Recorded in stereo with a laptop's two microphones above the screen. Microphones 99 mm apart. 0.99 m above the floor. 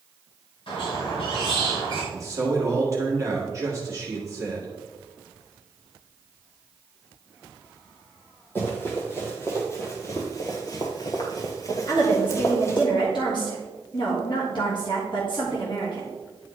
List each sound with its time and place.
0.7 s a squeak: 65° left (ahead or behind), 2.5 m
2.1 s a man speaking: 35° right (ahead or behind), 1.6 m
8.6 s running footsteps: 20° left (ahead or behind), 2.0 m; by 12.9 s 30° left (ahead or behind), 1.6 m
11.9 s a woman speaking: 50° left (ahead or behind), 1.3 m